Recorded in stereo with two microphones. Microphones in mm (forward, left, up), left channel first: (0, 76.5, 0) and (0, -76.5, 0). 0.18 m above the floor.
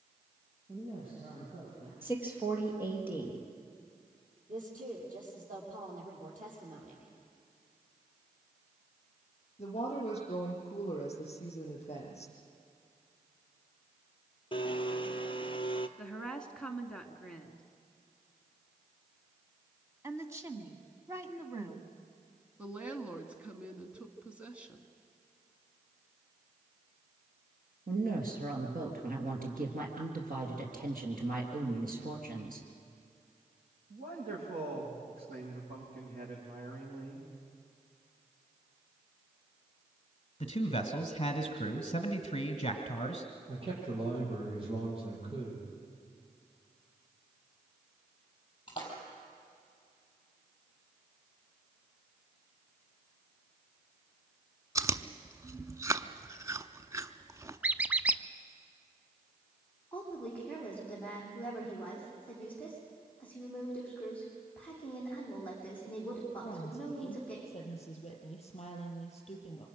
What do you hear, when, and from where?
0.7 s a woman speaking: 35° right (ahead or behind), 5.5 m
2.0 s a woman speaking: 10° right (ahead or behind), 4.5 m
4.5 s a woman speaking: 60° right (ahead or behind), 6 m
9.6 s a woman speaking: 40° left (ahead or behind), 6.5 m
14.5 s a blender: 35° left (ahead or behind), 0.9 m
16.0 s a woman speaking: 5° left (ahead or behind), 1.8 m
20.0 s a woman speaking: 20° right (ahead or behind), 1.7 m
22.6 s a woman speaking: 10° right (ahead or behind), 1.9 m
27.9 s a woman speaking: 70° right (ahead or behind), 3.5 m
33.9 s a man speaking: 80° right, 9.5 m
40.4 s a man speaking: 35° left (ahead or behind), 1.4 m
43.5 s a man speaking: 35° right (ahead or behind), 7.5 m
48.7 s a splash: 35° left (ahead or behind), 5 m
54.8 s chewing: 20° right (ahead or behind), 0.7 m
57.6 s a squeak: 10° right (ahead or behind), 0.6 m
59.9 s a woman speaking: 10° left (ahead or behind), 8 m
66.4 s a woman speaking: 45° left (ahead or behind), 5 m